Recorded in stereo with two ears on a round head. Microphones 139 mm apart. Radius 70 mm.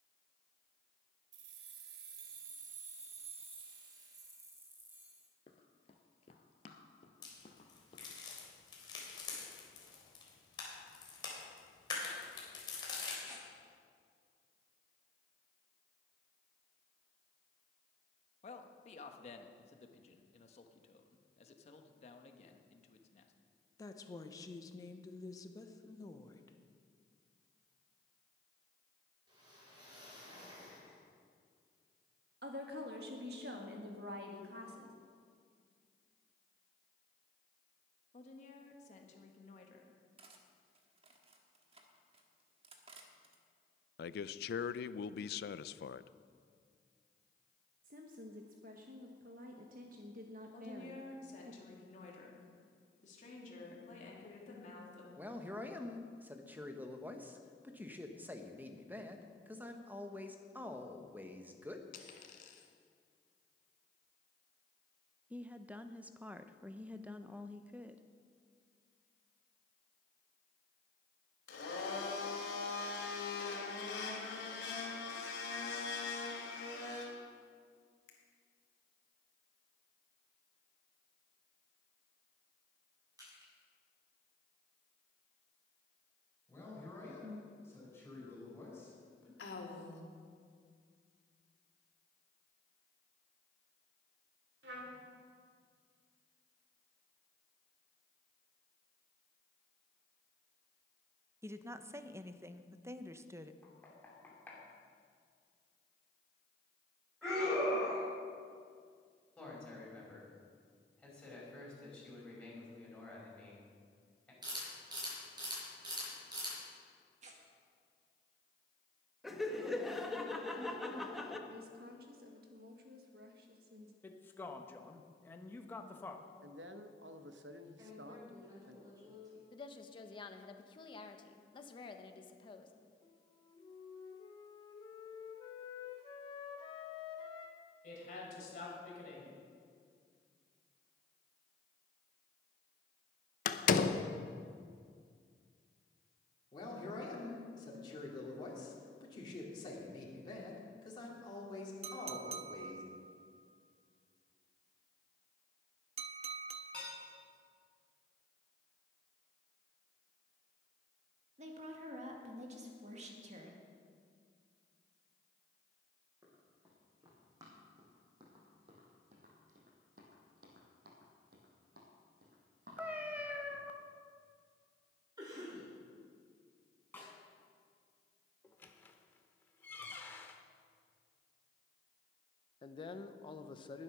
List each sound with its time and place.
1.3 s keys jangling: 75° right (ahead or behind), 1.5 m; by 5.3 s 10° right (ahead or behind), 2.0 m
5.5 s running footsteps: 35° left (ahead or behind), 1.5 m
7.2 s a crack: 30° left (ahead or behind), 3.5 m
13.2 s tearing paper: 20° right (ahead or behind), 5.5 m
18.4 s a man speaking: 40° left (ahead or behind), 1.2 m
23.8 s a woman speaking: 25° left (ahead or behind), 1.1 m
29.3 s a whoosh: 25° right (ahead or behind), 5 m
32.4 s a woman speaking: 75° right (ahead or behind), 2.0 m
38.1 s a woman speaking: 45° left (ahead or behind), 1.5 m
40.2 s cutlery clinking: 35° right (ahead or behind), 1.3 m
44.0 s a man speaking: 75° left (ahead or behind), 0.5 m
47.8 s a woman speaking: 60° right (ahead or behind), 1.1 m
50.5 s a woman speaking: 45° left (ahead or behind), 3 m
55.1 s a man speaking: 10° right (ahead or behind), 1.1 m
61.9 s a dropped coin: 55° left (ahead or behind), 1.8 m
65.3 s a woman speaking: 10° right (ahead or behind), 0.6 m
71.5 s a blender: 75° left (ahead or behind), 3.5 m
78.1 s a finger snap: 80° left, 2.5 m
83.2 s crushing: 25° right (ahead or behind), 6.5 m
86.5 s a man speaking: 15° left (ahead or behind), 5 m
89.4 s a woman speaking: 80° left, 2.5 m
94.6 s a trumpet: 80° right, 2.5 m
101.4 s a woman speaking: 20° right (ahead or behind), 0.7 m
103.6 s knocking: 10° left (ahead or behind), 2.5 m
107.2 s a scream: centre (ahead or behind), 7 m
109.4 s a man speaking: 5° left (ahead or behind), 5.5 m
114.4 s a camera shutter: 30° right (ahead or behind), 6.5 m
117.2 s tearing paper: 50° right (ahead or behind), 1.9 m
119.2 s laughter: centre (ahead or behind), 1.7 m
121.5 s a woman speaking: 70° right (ahead or behind), 1.8 m
124.0 s a man speaking: 15° left (ahead or behind), 1.1 m
126.4 s a man speaking: 85° right, 1.0 m
127.8 s a woman speaking: 25° right (ahead or behind), 3.5 m
129.5 s a woman speaking: 30° left (ahead or behind), 1.3 m
133.0 s a flute: 30° left (ahead or behind), 1.3 m
137.8 s a woman speaking: 50° left (ahead or behind), 7.5 m
143.4 s a door slam: 60° left (ahead or behind), 0.8 m
146.5 s a man speaking: 30° left (ahead or behind), 2.5 m
151.8 s a clink: 40° right (ahead or behind), 0.6 m
156.7 s dishes clattering: 10° left (ahead or behind), 6 m
161.4 s a woman speaking: 45° right (ahead or behind), 2 m
166.2 s running footsteps: 15° right (ahead or behind), 5.5 m; by 173.6 s 50° right (ahead or behind), 4.5 m
172.8 s a cat meowing: 10° right (ahead or behind), 1.1 m
175.2 s a cough: 25° right (ahead or behind), 3.5 m
176.9 s a snare drum: 10° left (ahead or behind), 5.5 m
178.4 s a squeak: 15° left (ahead or behind), 1.0 m
182.6 s a man speaking: 30° left (ahead or behind), 1.0 m